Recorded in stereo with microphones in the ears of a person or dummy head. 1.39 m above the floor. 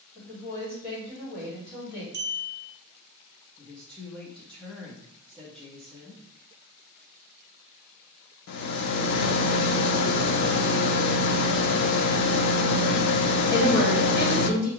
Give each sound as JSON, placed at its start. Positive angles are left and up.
{"t": 0.1, "sound": "a woman speaking", "side_deg": 0, "distance_m": 2.0}
{"t": 2.1, "sound": "a clink", "side_deg": -60, "distance_m": 1.0}
{"t": 3.6, "sound": "a woman speaking", "side_deg": 0, "distance_m": 0.9}
{"t": 8.5, "sound": "a rattle", "side_deg": 55, "distance_m": 0.5}
{"t": 13.5, "sound": "a woman speaking", "side_deg": -15, "distance_m": 2.0}